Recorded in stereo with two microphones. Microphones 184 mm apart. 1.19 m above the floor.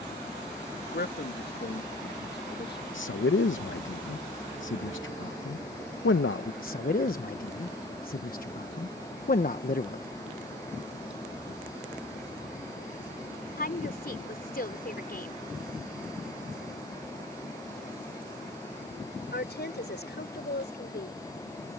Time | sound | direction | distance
0.9 | a man speaking | 60° left (ahead or behind) | ?
2.9 | a man speaking | 85° left | ?
6.6 | a man speaking | 50° left (ahead or behind) | ?
13.6 | a woman speaking | 50° left (ahead or behind) | ?
19.3 | a woman speaking | 60° left (ahead or behind) | ?